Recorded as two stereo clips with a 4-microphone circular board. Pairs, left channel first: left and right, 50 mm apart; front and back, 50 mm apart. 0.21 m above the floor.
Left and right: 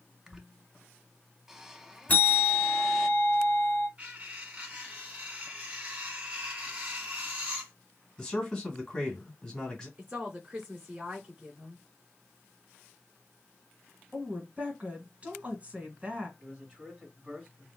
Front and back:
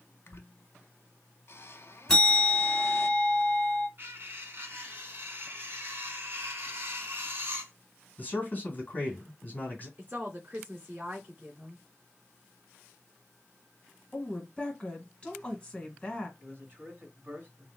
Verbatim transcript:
The surface of the crater is not exact. It's all the Christmassy I could give him. Oh, Rebecca, don't let's say that. It was a terrific birth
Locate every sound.
0.3 s a squeak: 10° right, 0.6 m
2.1 s a bell: 75° left, 1.6 m
4.0 s cutlery clinking: 150° right, 1.2 m
8.2 s a man speaking: 25° left, 1.9 m
10.0 s a woman speaking: 135° right, 1.9 m
14.1 s a woman speaking: 55° right, 1.4 m
16.4 s a man speaking: 150° right, 2 m